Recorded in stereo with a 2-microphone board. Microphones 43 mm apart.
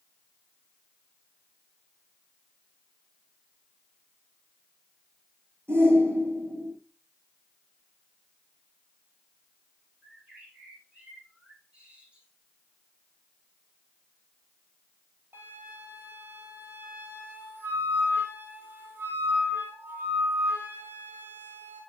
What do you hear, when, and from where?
5.7 s a shout: 70° right (ahead or behind), 4.5 m
10.0 s a bird: 30° right (ahead or behind), 3.5 m
15.3 s a flute: 60° right (ahead or behind), 3 m